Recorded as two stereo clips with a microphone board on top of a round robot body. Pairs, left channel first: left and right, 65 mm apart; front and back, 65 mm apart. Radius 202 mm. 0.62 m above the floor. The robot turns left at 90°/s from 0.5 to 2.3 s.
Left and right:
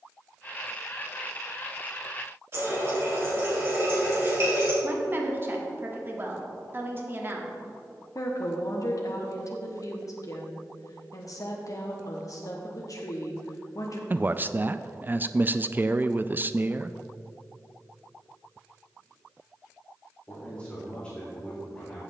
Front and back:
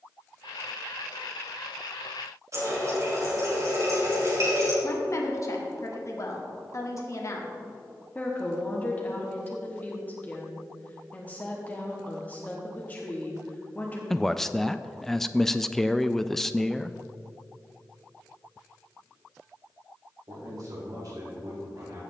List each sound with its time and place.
2.5 s a running tap: 140° right, 4 m
4.8 s a woman speaking: 35° right, 1.9 m
8.2 s a woman speaking: 65° left, 1.4 m
14.1 s a man speaking: 80° right, 0.5 m
20.3 s a man speaking: 160° left, 3 m